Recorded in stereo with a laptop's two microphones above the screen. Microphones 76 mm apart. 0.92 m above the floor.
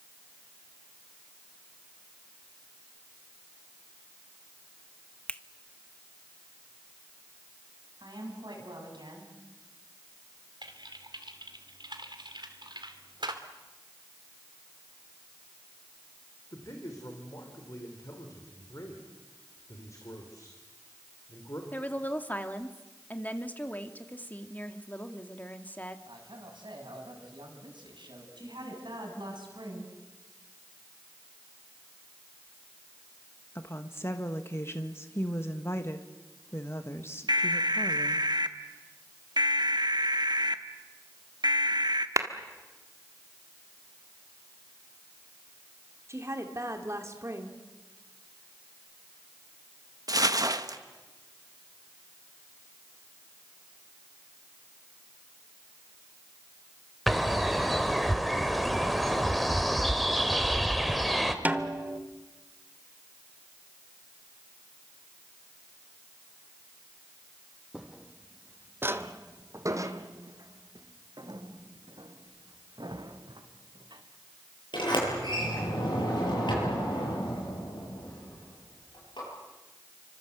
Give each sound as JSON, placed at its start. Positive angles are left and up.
{"t": 5.3, "sound": "a finger snap", "side_deg": 15, "distance_m": 0.6}
{"t": 8.0, "sound": "a woman speaking", "side_deg": -75, "distance_m": 8.0}
{"t": 10.6, "sound": "typing on a keyboard", "side_deg": -80, "distance_m": 2.5}
{"t": 16.5, "sound": "a man speaking", "side_deg": 45, "distance_m": 3.0}
{"t": 21.7, "sound": "a woman speaking", "side_deg": 20, "distance_m": 2.0}
{"t": 26.1, "sound": "a man speaking", "side_deg": -85, "distance_m": 7.0}
{"t": 28.4, "sound": "a woman speaking", "side_deg": -75, "distance_m": 8.0}
{"t": 33.5, "sound": "a woman speaking", "side_deg": 30, "distance_m": 1.2}
{"t": 37.3, "sound": "an alarm", "side_deg": -65, "distance_m": 1.1}
{"t": 42.2, "sound": "a clap", "side_deg": -45, "distance_m": 1.3}
{"t": 46.1, "sound": "a woman speaking", "side_deg": -40, "distance_m": 2.5}
{"t": 50.1, "sound": "crumpling", "side_deg": -55, "distance_m": 1.1}
{"t": 57.1, "sound": "a bird", "side_deg": 0, "distance_m": 2.0}
{"t": 61.5, "sound": "a snare drum", "side_deg": -20, "distance_m": 0.9}
{"t": 67.7, "sound": "footsteps", "side_deg": -5, "distance_m": 1.5}
{"t": 74.7, "sound": "a sliding door", "side_deg": 85, "distance_m": 10.0}